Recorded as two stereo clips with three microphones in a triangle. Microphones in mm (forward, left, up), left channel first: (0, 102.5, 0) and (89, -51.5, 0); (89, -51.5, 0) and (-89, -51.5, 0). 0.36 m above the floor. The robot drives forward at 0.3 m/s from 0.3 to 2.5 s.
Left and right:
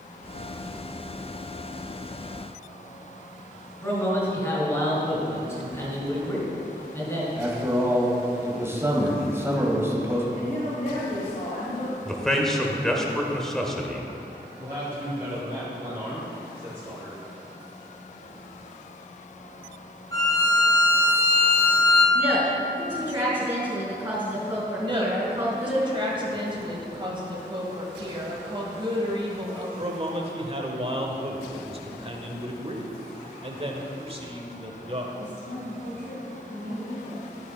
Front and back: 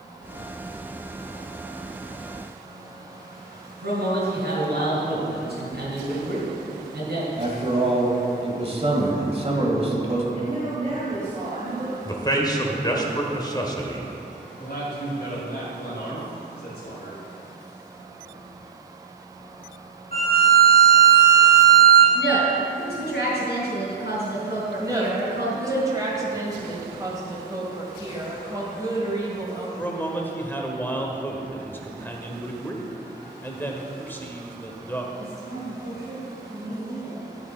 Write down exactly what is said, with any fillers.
For a moment he had a wild hope that his companions would agree, and then... After all, it was summer, and summer was supposed to be... The face of desperate necessity. We'll have to do better than that, Glenarm, said Slaughter. No, who's which are accidentally the cause of the folk or fear? No, called good or accidentally the cause of the folk or fear, called good or evil. For a moment he had a wild hope that his companion would agree, and then he perceived that the dogs.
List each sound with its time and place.
3.8 s a man speaking: 170° right, 2.5 m
7.4 s a man speaking: 130° right, 1.7 m
10.3 s a woman speaking: 140° left, 2.0 m
12.1 s a man speaking: 35° left, 1.2 m
14.6 s a man speaking: 15° left, 2.5 m
20.1 s a violin: 50° left, 2.0 m
22.1 s a woman speaking: straight ahead, 3.5 m
24.8 s a woman speaking: 115° right, 1.8 m
29.8 s a man speaking: 70° right, 1.1 m
35.2 s a woman speaking: 110° left, 3.5 m